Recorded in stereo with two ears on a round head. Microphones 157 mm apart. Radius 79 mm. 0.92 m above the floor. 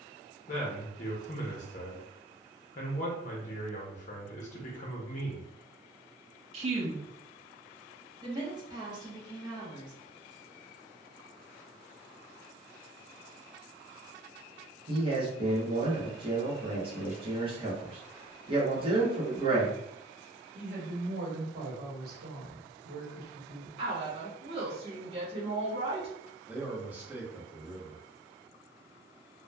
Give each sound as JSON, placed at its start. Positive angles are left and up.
{"t": 0.5, "sound": "a man speaking", "side_deg": 45, "distance_m": 0.6}
{"t": 6.5, "sound": "a woman speaking", "side_deg": -35, "distance_m": 0.7}
{"t": 8.2, "sound": "a woman speaking", "side_deg": -25, "distance_m": 1.0}
{"t": 14.9, "sound": "a man speaking", "side_deg": -30, "distance_m": 1.0}
{"t": 20.5, "sound": "a woman speaking", "side_deg": -55, "distance_m": 1.0}
{"t": 23.8, "sound": "a woman speaking", "side_deg": -35, "distance_m": 1.4}
{"t": 26.5, "sound": "a man speaking", "side_deg": -10, "distance_m": 0.9}